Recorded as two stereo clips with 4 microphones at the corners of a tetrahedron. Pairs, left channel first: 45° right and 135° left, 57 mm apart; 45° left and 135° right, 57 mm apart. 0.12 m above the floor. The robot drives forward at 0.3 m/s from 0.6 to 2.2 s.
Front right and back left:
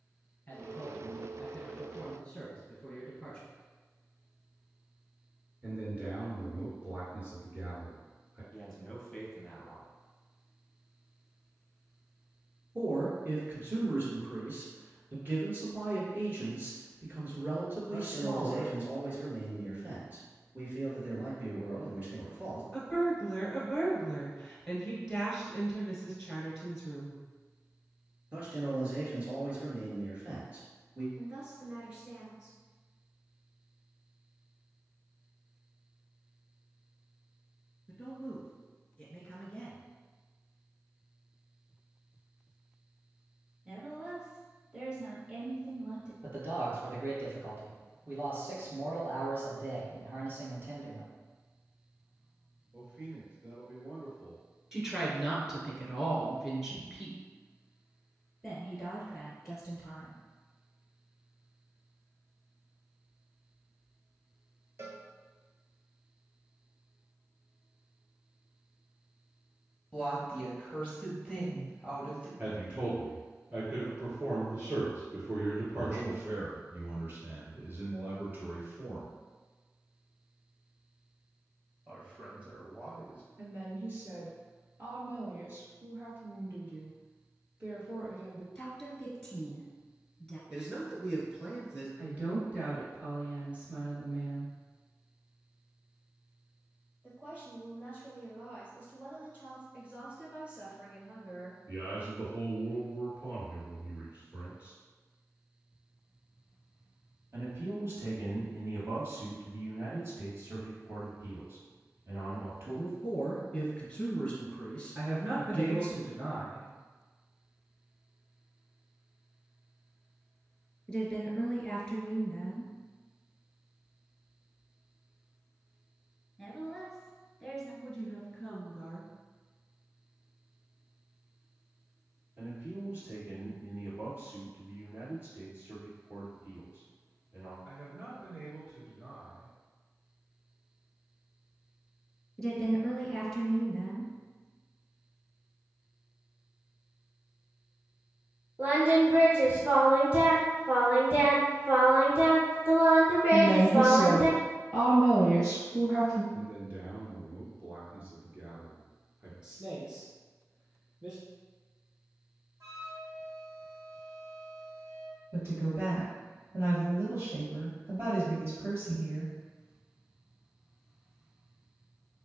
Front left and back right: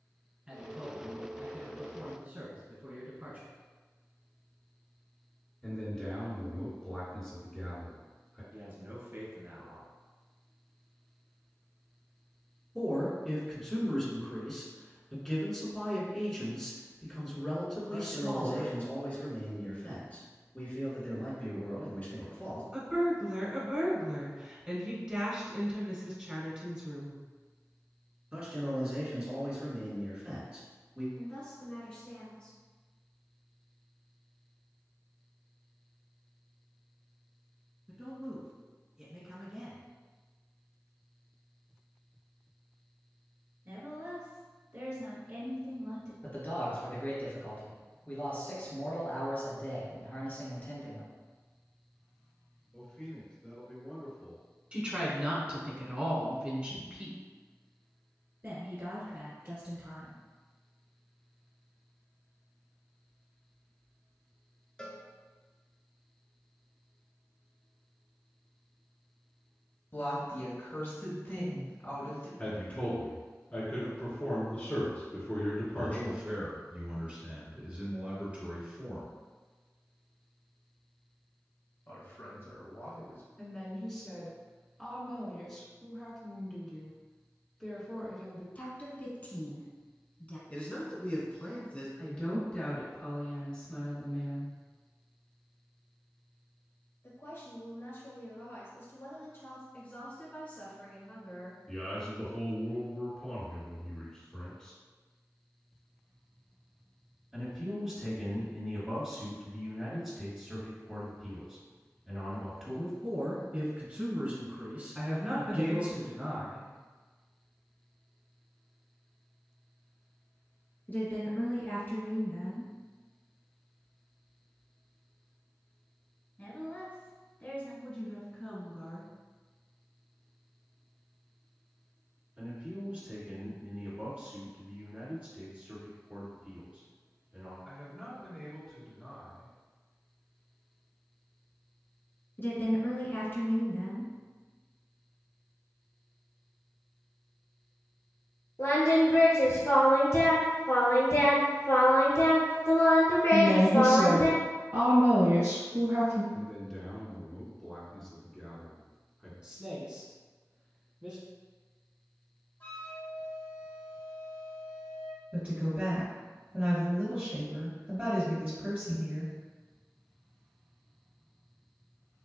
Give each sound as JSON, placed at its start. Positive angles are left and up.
{"t": 0.5, "sound": "a man speaking", "azimuth_deg": -70, "distance_m": 1.5}
{"t": 5.6, "sound": "a man speaking", "azimuth_deg": 125, "distance_m": 1.8}
{"t": 8.5, "sound": "a man speaking", "azimuth_deg": -125, "distance_m": 1.6}
{"t": 12.8, "sound": "a man speaking", "azimuth_deg": 130, "distance_m": 1.5}
{"t": 17.9, "sound": "a man speaking", "azimuth_deg": 95, "distance_m": 1.8}
{"t": 22.7, "sound": "a woman speaking", "azimuth_deg": -120, "distance_m": 1.1}
{"t": 28.3, "sound": "a man speaking", "azimuth_deg": 180, "distance_m": 1.7}
{"t": 31.2, "sound": "a woman speaking", "azimuth_deg": 90, "distance_m": 1.2}
{"t": 37.9, "sound": "a man speaking", "azimuth_deg": -70, "distance_m": 1.4}
{"t": 43.6, "sound": "a woman speaking", "azimuth_deg": -150, "distance_m": 2.0}
{"t": 46.2, "sound": "a man speaking", "azimuth_deg": 100, "distance_m": 1.7}
{"t": 52.7, "sound": "a man speaking", "azimuth_deg": 115, "distance_m": 1.6}
{"t": 54.7, "sound": "a woman speaking", "azimuth_deg": -155, "distance_m": 1.1}
{"t": 58.4, "sound": "a woman speaking", "azimuth_deg": -140, "distance_m": 1.5}
{"t": 64.8, "sound": "a cowbell", "azimuth_deg": 115, "distance_m": 1.0}
{"t": 69.9, "sound": "a woman speaking", "azimuth_deg": 70, "distance_m": 1.9}
{"t": 72.4, "sound": "a man speaking", "azimuth_deg": 95, "distance_m": 1.4}
{"t": 75.7, "sound": "a man speaking", "azimuth_deg": 170, "distance_m": 2.0}
{"t": 81.9, "sound": "a man speaking", "azimuth_deg": 70, "distance_m": 1.9}
{"t": 83.4, "sound": "a woman speaking", "azimuth_deg": 135, "distance_m": 1.6}
{"t": 88.5, "sound": "a woman speaking", "azimuth_deg": 30, "distance_m": 1.1}
{"t": 90.5, "sound": "a man speaking", "azimuth_deg": 75, "distance_m": 1.3}
{"t": 92.0, "sound": "a woman speaking", "azimuth_deg": 110, "distance_m": 1.8}
{"t": 97.0, "sound": "a woman speaking", "azimuth_deg": 75, "distance_m": 1.9}
{"t": 99.7, "sound": "a woman speaking", "azimuth_deg": 85, "distance_m": 1.4}
{"t": 101.7, "sound": "a man speaking", "azimuth_deg": 125, "distance_m": 1.9}
{"t": 107.3, "sound": "a man speaking", "azimuth_deg": 145, "distance_m": 2.0}
{"t": 113.0, "sound": "a man speaking", "azimuth_deg": -100, "distance_m": 1.4}
{"t": 115.0, "sound": "a man speaking", "azimuth_deg": 160, "distance_m": 1.2}
{"t": 120.9, "sound": "a woman speaking", "azimuth_deg": 25, "distance_m": 1.4}
{"t": 126.4, "sound": "a woman speaking", "azimuth_deg": 45, "distance_m": 1.2}
{"t": 127.8, "sound": "a woman speaking", "azimuth_deg": 5, "distance_m": 1.3}
{"t": 132.4, "sound": "a man speaking", "azimuth_deg": 175, "distance_m": 1.8}
{"t": 137.7, "sound": "a man speaking", "azimuth_deg": 125, "distance_m": 1.7}
{"t": 142.4, "sound": "a woman speaking", "azimuth_deg": 40, "distance_m": 1.5}
{"t": 148.6, "sound": "singing", "azimuth_deg": 80, "distance_m": 1.3}
{"t": 153.3, "sound": "a woman speaking", "azimuth_deg": -125, "distance_m": 1.7}
{"t": 156.3, "sound": "a man speaking", "azimuth_deg": 135, "distance_m": 1.3}
{"t": 159.4, "sound": "a man speaking", "azimuth_deg": -175, "distance_m": 1.4}
{"t": 162.6, "sound": "a flute", "azimuth_deg": 105, "distance_m": 1.5}
{"t": 165.3, "sound": "a woman speaking", "azimuth_deg": 165, "distance_m": 1.9}